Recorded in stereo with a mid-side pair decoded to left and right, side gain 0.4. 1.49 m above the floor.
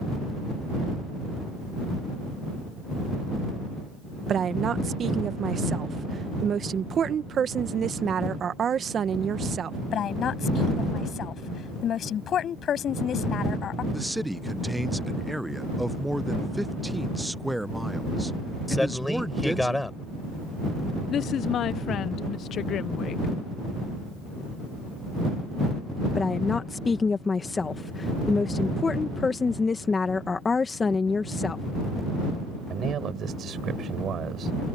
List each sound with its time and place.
4.3 s a woman speaking: 55° right
9.9 s a woman speaking: 65° left
13.9 s a man speaking: 5° right
18.7 s a man speaking: 10° left
21.1 s a woman speaking: 65° left
26.1 s a woman speaking: 35° left
32.7 s a man speaking: 65° right